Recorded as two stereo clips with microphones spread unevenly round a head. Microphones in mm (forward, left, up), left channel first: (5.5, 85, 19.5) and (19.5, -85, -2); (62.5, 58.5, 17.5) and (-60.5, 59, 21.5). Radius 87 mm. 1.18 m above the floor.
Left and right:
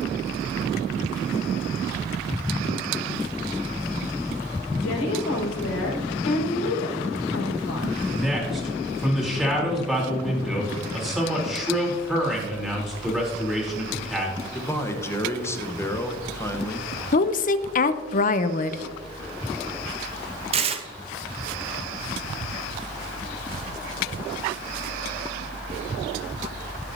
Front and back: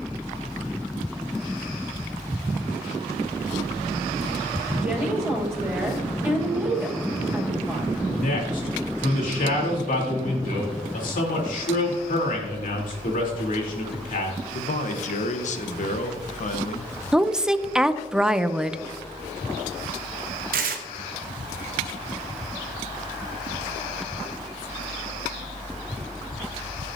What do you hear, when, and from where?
4.8 s a woman speaking: 100° left, 4.5 m
8.1 s a man speaking: straight ahead, 3.5 m
14.5 s a man speaking: 20° left, 1.2 m
17.1 s a woman speaking: 95° left, 0.7 m
20.5 s tearing paper: 145° right, 0.8 m